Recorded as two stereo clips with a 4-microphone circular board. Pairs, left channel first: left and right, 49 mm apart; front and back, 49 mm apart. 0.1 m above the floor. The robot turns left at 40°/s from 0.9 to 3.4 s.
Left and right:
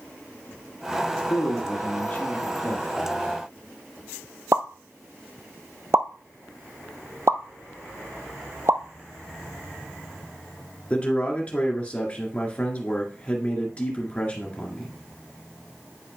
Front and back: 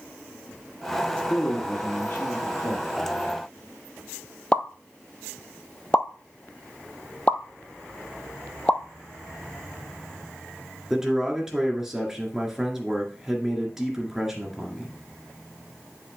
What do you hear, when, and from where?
1.3 s a man speaking: 70° left, 3 m; by 2.9 s 5° left, 3 m
4.5 s a pop: 65° right, 0.7 m
10.9 s a man speaking: 105° left, 1.9 m